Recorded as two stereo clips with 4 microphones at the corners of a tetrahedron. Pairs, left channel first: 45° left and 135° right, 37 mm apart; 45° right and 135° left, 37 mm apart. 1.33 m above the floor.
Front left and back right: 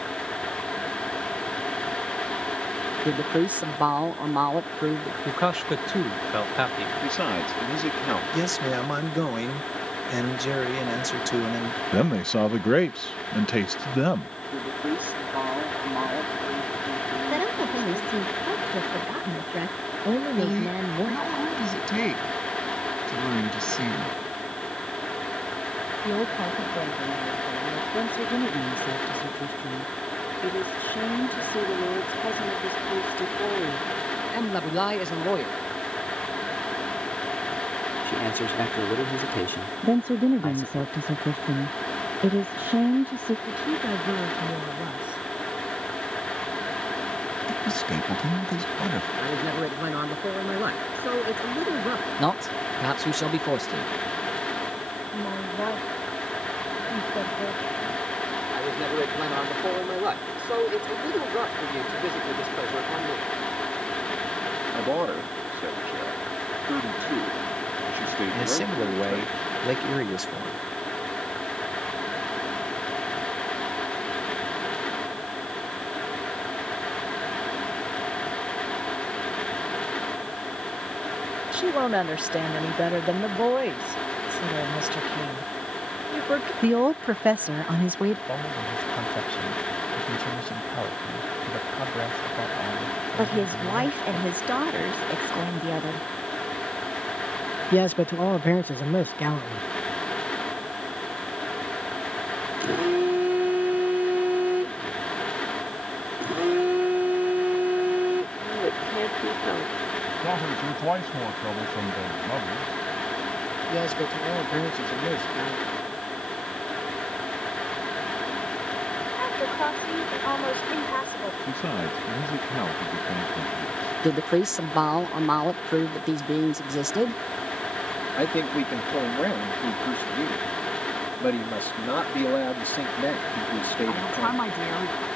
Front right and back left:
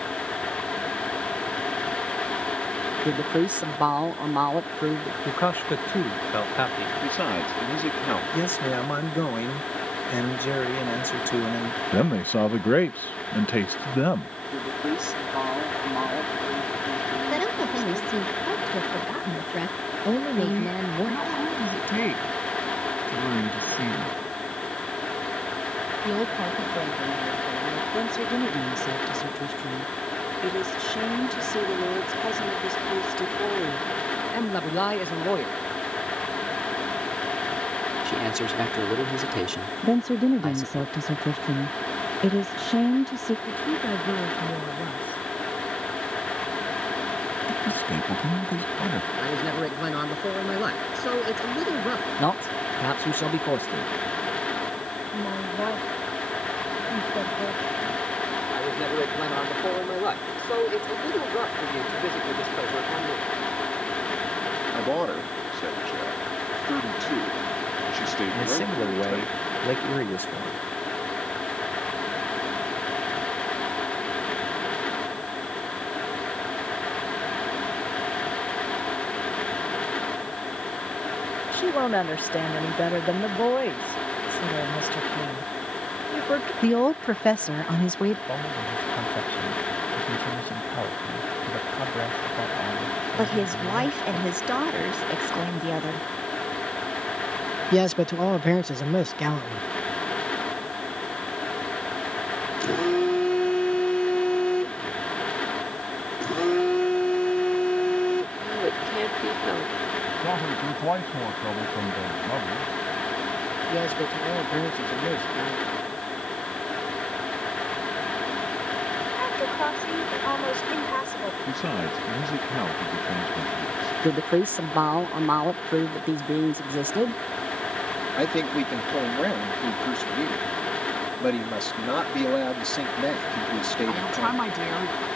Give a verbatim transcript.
Could the priest of Baal or Moloch prove that Lukashka too felt happy? Besides, it is a count. Yes, ma'am, I'm going. And Jerry in answer to him. Then they saw the grapes and tasted them. Could the priest of Baal or Moloch prove that that Uncle Henry seemed quite to have forgotten the threat only made man more. How long does it take to learn to sing? The old Park of Brandon returned that Spencer didn't mean so to Sir Tristram. It is a shame to see the Lord's cousin of this place deformed. M. Labulai is a lawyer. She answers after a little hesitation. Then Sir Dinadan said to Sir Tristram, it is shame to see the two diverge more or less. It was Stapleton with his butter. I was never at Glenarm before in my life, so it's a little rough. Not. Perhaps we shall be forced to. My wife, he said harshly. I was never at Glenarm before in my life, so it's a little rough for you to visit your displeasure upon me. I bought her, said Jeff, thirty-two, and she stayed in right. In a similar way, Lake Erie was formed. She won't understand any better than the boys, said old Mister King. The old professor, on his way bold in his conception of intelligent poetry for the progress of that island. But his wife and his daughters, exclaimed the other. Yes, but to all appearances, a most gallant one. Oh, it can't be helped. Daughters are twice more troublesome than mothers. Yes, but to all appearances, a most gallant one. After crossing an almost impassable. Besides, in his account of the transmissions. Did the priests of Baal or Moloch prove that these beings existed? I think we can pull him round if we persevere. But he must not be allowed to sink back into a state of coma. I will try, my dear.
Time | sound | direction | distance
3.0 | a woman speaking | straight behind | ?
5.2 | a man speaking | 65° right | ?
7.0 | a man speaking | 10° right | ?
8.3 | a man speaking | 45° right | ?
11.9 | a man speaking | 20° right | ?
14.5 | a woman speaking | 165° right | ?
17.3 | a woman speaking | 115° right | ?
20.4 | a woman speaking | 20° right | ?
26.0 | a woman speaking | 35° left | ?
27.9 | a woman speaking | 20° left | ?
34.3 | a man speaking | 15° right | ?
38.0 | a man speaking | 65° left | ?
39.8 | a woman speaking | 135° right | ?
43.5 | a woman speaking | 80° right | ?
47.5 | a man speaking | 20° right | ?
49.2 | a man speaking | 135° right | ?
52.2 | a man speaking | 45° right | ?
55.1 | a woman speaking | 5° left | ?
58.5 | a man speaking | 90° right | ?
64.7 | a man speaking | 140° right | ?
68.3 | a man speaking | 55° right | ?
81.5 | a woman speaking | 80° right | ?
86.6 | a woman speaking | 95° right | ?
88.3 | a man speaking | 10° right | ?
93.2 | a woman speaking | 170° right | ?
97.7 | a man speaking | 25° left | ?
102.6 | a phone buzzing | 100° right | ?
108.4 | a woman speaking | 55° left | ?
110.2 | a man speaking | 25° right | ?
113.7 | a man speaking | 10° right | ?
119.2 | a woman speaking | 5° left | ?
121.5 | a man speaking | 55° left | ?
124.0 | a woman speaking | 150° left | ?
128.2 | a man speaking | 20° left | ?
133.9 | a woman speaking | 50° left | ?